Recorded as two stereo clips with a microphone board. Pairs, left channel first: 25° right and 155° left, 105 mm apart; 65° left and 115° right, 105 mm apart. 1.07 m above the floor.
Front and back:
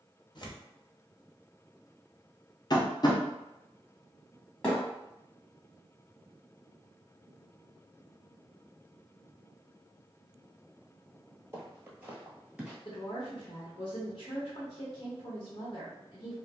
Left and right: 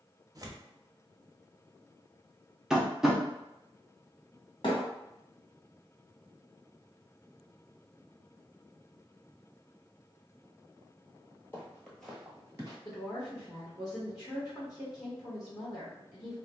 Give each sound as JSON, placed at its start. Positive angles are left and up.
{"t": 0.3, "sound": "tearing paper", "azimuth_deg": -60, "distance_m": 0.6}
{"t": 2.7, "sound": "tapping", "azimuth_deg": -30, "distance_m": 0.6}
{"t": 4.6, "sound": "a thud", "azimuth_deg": 55, "distance_m": 1.5}
{"t": 11.5, "sound": "footsteps", "azimuth_deg": 110, "distance_m": 1.2}
{"t": 12.8, "sound": "a woman speaking", "azimuth_deg": 15, "distance_m": 1.2}